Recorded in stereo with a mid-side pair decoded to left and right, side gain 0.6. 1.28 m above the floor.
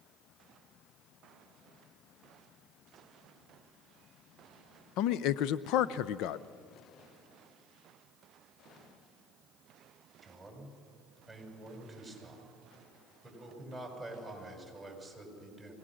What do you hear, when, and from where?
5.0 s a man speaking: 70° left, 0.6 m
10.2 s a man speaking: straight ahead, 7 m